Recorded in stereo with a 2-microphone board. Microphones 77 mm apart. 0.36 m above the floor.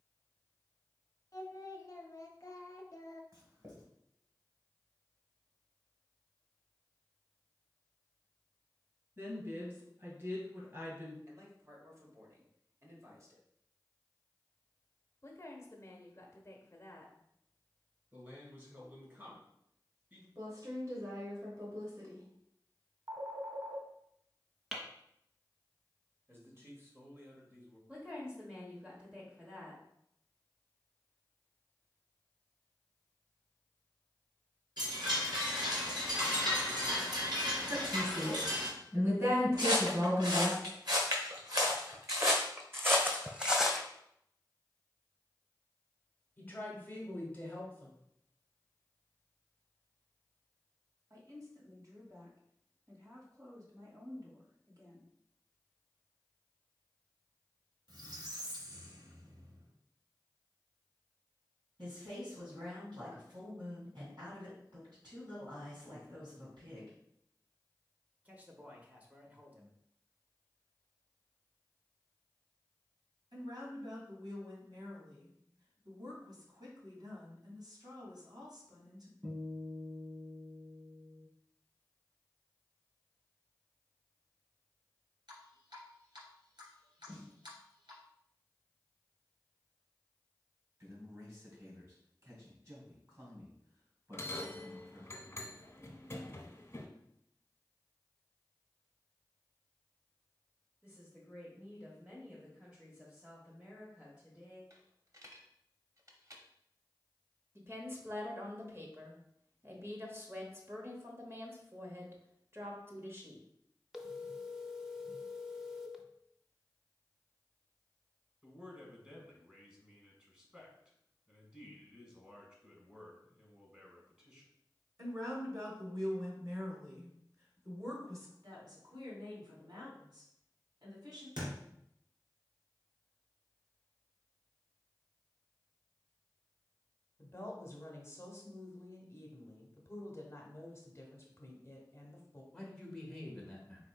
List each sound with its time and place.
1.3 s singing: 45° left (ahead or behind), 0.6 m
3.3 s writing: 45° right (ahead or behind), 1.6 m
9.2 s a woman speaking: 35° right (ahead or behind), 2 m
11.3 s a man speaking: 40° right (ahead or behind), 1.3 m
15.2 s a woman speaking: 35° left (ahead or behind), 0.9 m
18.1 s a man speaking: 30° right (ahead or behind), 2 m
20.4 s a woman speaking: 45° right (ahead or behind), 1.2 m
23.1 s a phone ringing: 45° right (ahead or behind), 1.1 m
24.7 s tapping: centre (ahead or behind), 1.3 m
26.3 s a man speaking: 30° right (ahead or behind), 1.3 m
27.9 s a woman speaking: 15° right (ahead or behind), 1.1 m
34.8 s a chime: 80° right, 2 m
37.7 s a woman speaking: 40° right (ahead or behind), 2.5 m
39.6 s footsteps: 65° right (ahead or behind), 2.5 m; by 43.9 s 5° left (ahead or behind), 0.7 m
46.4 s a woman speaking: 25° left (ahead or behind), 1.2 m
51.1 s a woman speaking: 50° right (ahead or behind), 1.8 m
57.9 s a squeak: 60° right (ahead or behind), 0.6 m
61.8 s a woman speaking: 70° right (ahead or behind), 2.5 m
68.2 s a man speaking: 20° right (ahead or behind), 0.8 m
73.3 s a woman speaking: 65° right (ahead or behind), 2 m
79.2 s a guitar: 50° right (ahead or behind), 2.5 m
85.3 s dripping: 75° right (ahead or behind), 2 m
87.1 s a snare drum: 80° right, 2.5 m
90.8 s a man speaking: 45° right (ahead or behind), 2.5 m
94.1 s a bell: 35° left (ahead or behind), 0.8 m
100.8 s a woman speaking: 15° right (ahead or behind), 1.1 m
104.7 s a dropped coin: 45° right (ahead or behind), 0.7 m
107.5 s a woman speaking: 30° right (ahead or behind), 1.0 m
113.9 s a phone ringing: 5° right (ahead or behind), 0.5 m
118.4 s a man speaking: 20° right (ahead or behind), 1.4 m
125.0 s a woman speaking: 40° right (ahead or behind), 1.4 m
128.4 s a woman speaking: 65° right (ahead or behind), 2.5 m
131.4 s a thud: 75° right (ahead or behind), 2 m
137.2 s a woman speaking: 35° left (ahead or behind), 1.0 m
142.5 s a man speaking: 5° left (ahead or behind), 1.1 m